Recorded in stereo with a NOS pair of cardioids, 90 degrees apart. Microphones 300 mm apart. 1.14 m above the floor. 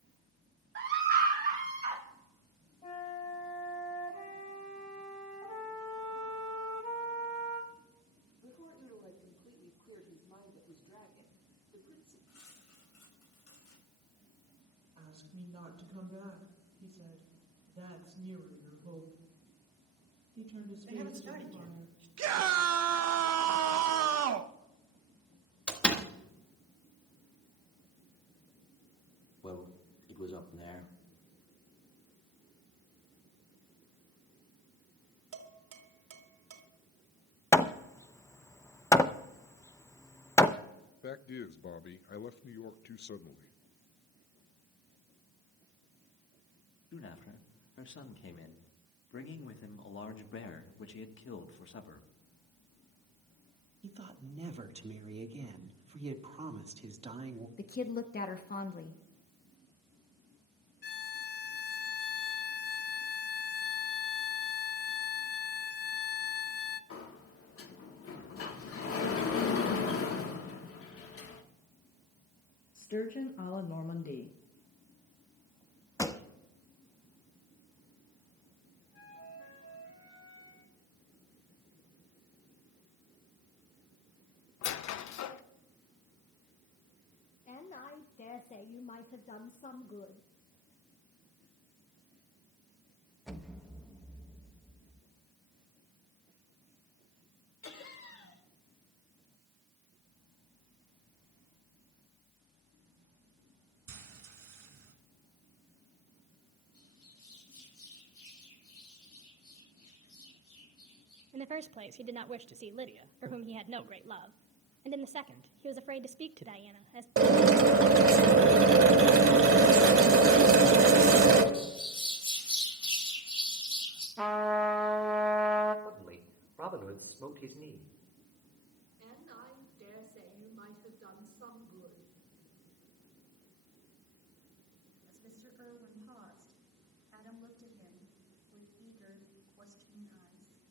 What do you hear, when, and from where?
0.8 s a scream: 40° right, 1.1 m; by 2.0 s 20° right, 1.7 m
2.8 s a flute: 25° left, 5.5 m
8.4 s a woman speaking: 20° left, 8 m
12.3 s cutlery clinking: 55° left, 7.5 m
15.0 s a woman speaking: 20° right, 5.5 m
20.9 s a man speaking: 40° right, 3.5 m
22.2 s a scream: 60° right, 1.0 m
25.7 s a door slam: 5° left, 1.7 m
29.4 s a man speaking: 15° left, 2.5 m
35.3 s dishes clattering: 55° right, 3 m
37.5 s hammering: 10° left, 0.6 m
41.0 s a man speaking: 35° left, 0.5 m
46.9 s a man speaking: 45° left, 1.5 m
53.8 s a woman speaking: 20° right, 1.8 m
57.6 s a woman speaking: 30° left, 1.0 m
60.8 s a violin: 35° left, 0.7 m
66.9 s a sliding door: 50° left, 1.4 m
72.8 s a woman speaking: 30° left, 0.8 m
76.0 s a pop: 10° left, 0.8 m
78.9 s a flute: 40° left, 8.5 m
84.6 s a squeak: 65° left, 0.7 m
87.5 s a woman speaking: 25° left, 0.7 m
93.3 s an explosion: straight ahead, 1.0 m
97.6 s laughter: 50° left, 3 m
103.9 s frying: 50° right, 4 m
106.7 s a bird: 50° left, 8.5 m
111.3 s a woman speaking: 25° right, 0.5 m
117.2 s a drill: 45° right, 1.8 m
121.5 s a bird: 15° left, 3.5 m
124.2 s a trumpet: straight ahead, 1.5 m
125.8 s a man speaking: 5° right, 1.9 m
129.0 s a woman speaking: 35° right, 4 m
135.1 s a woman speaking: 10° right, 8 m